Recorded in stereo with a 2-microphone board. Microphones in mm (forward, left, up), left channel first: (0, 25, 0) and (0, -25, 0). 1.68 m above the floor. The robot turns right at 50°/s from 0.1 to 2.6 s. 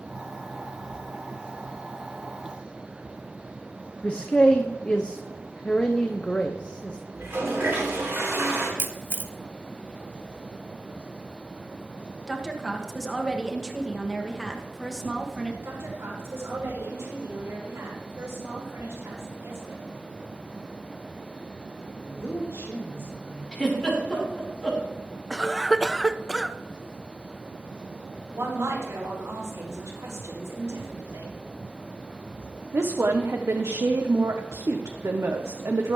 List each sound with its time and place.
4.0 s a man speaking: 25° left (ahead or behind), 0.8 m
7.1 s a toilet flushing: 50° right (ahead or behind), 7 m
8.8 s a camera shutter: 45° right (ahead or behind), 1.1 m
12.3 s a woman speaking: centre (ahead or behind), 1.9 m
15.6 s a woman speaking: 55° right (ahead or behind), 5.5 m
22.0 s a woman speaking: 60° left (ahead or behind), 5 m
23.5 s a giggle: 10° left (ahead or behind), 4.5 m
25.3 s a cough: 5° left (ahead or behind), 0.7 m
28.3 s a woman speaking: 65° right (ahead or behind), 5.5 m
32.7 s a woman speaking: 65° right (ahead or behind), 1.0 m